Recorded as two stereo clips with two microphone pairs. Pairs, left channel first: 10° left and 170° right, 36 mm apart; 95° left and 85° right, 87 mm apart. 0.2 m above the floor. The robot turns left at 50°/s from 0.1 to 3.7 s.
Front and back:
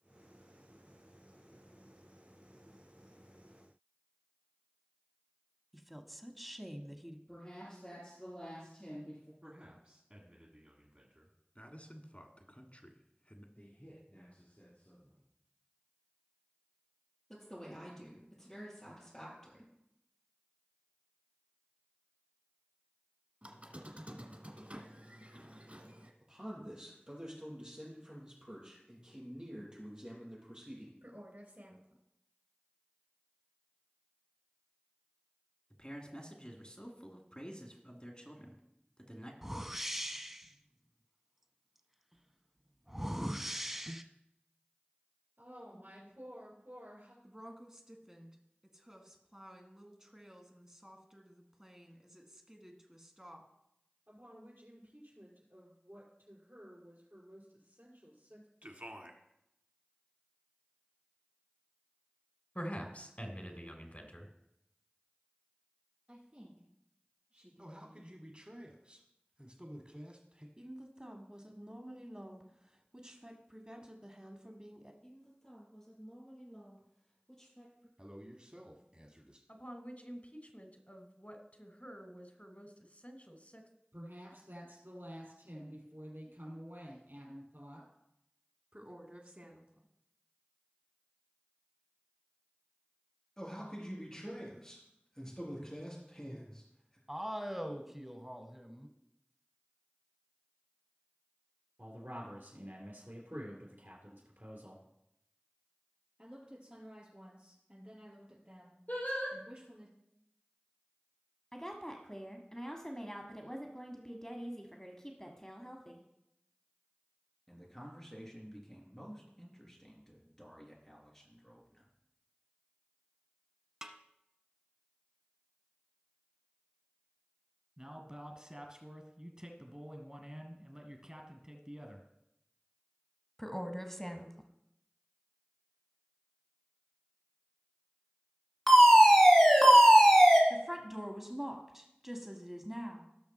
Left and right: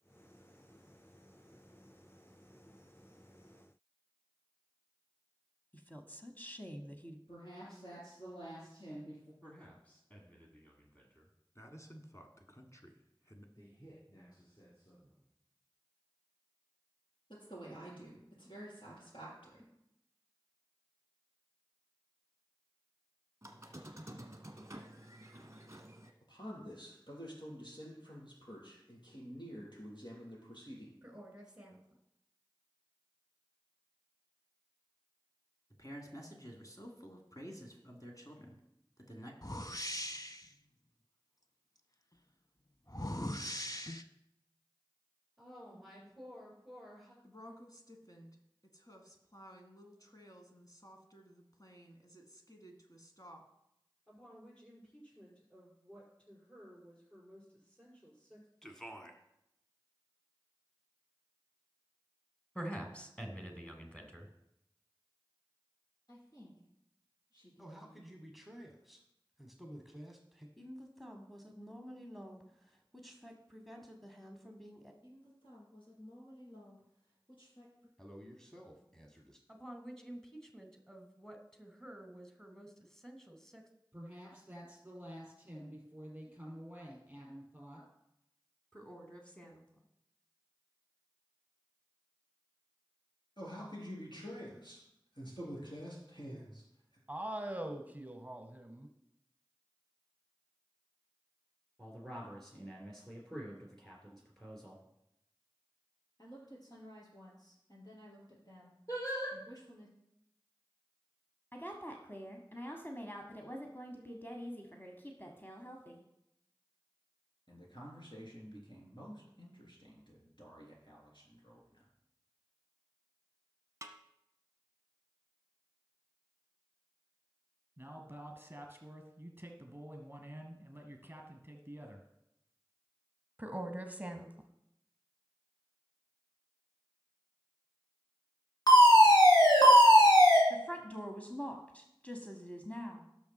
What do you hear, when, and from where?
5.7 s a woman speaking: 115° left, 1.0 m
7.3 s a woman speaking: 80° left, 5 m
9.4 s a man speaking: 160° left, 1.9 m
11.6 s a man speaking: 55° left, 1.5 m
13.6 s a man speaking: 55° left, 4 m
17.3 s a woman speaking: 90° left, 5.5 m
23.4 s a squeak: 135° right, 1.3 m
26.2 s a man speaking: 120° left, 4.5 m
31.0 s a woman speaking: 165° right, 2 m
35.7 s a man speaking: 70° left, 2 m
39.4 s a whoosh: 110° left, 0.6 m
45.4 s a woman speaking: 175° right, 4 m
47.2 s a woman speaking: 120° left, 1.8 m
54.1 s a woman speaking: 170° left, 6 m
58.6 s a man speaking: 175° left, 1.6 m
62.5 s a man speaking: 25° left, 1.8 m
66.1 s a woman speaking: 140° left, 5.5 m
67.6 s a man speaking: 175° right, 1.3 m
70.6 s a woman speaking: straight behind, 1.0 m
75.0 s a woman speaking: 90° left, 5.5 m
78.0 s a man speaking: 170° left, 1.1 m
79.5 s a woman speaking: 15° left, 1.3 m
83.9 s a woman speaking: 160° right, 5 m
88.7 s a woman speaking: 165° left, 2.0 m
93.4 s a man speaking: 85° left, 4.5 m
97.1 s a man speaking: 110° right, 1.0 m
101.8 s a man speaking: 175° left, 3 m
106.2 s a woman speaking: 130° left, 5 m
108.9 s singing: 50° left, 3.5 m
111.5 s a woman speaking: 70° left, 1.1 m
117.5 s a man speaking: 90° left, 4 m
123.8 s a snare drum: 110° right, 1.1 m
127.8 s a man speaking: 125° right, 1.6 m
133.4 s a woman speaking: 55° right, 1.0 m
138.7 s a fire alarm: 85° left, 3 m
140.5 s a woman speaking: 130° left, 1.0 m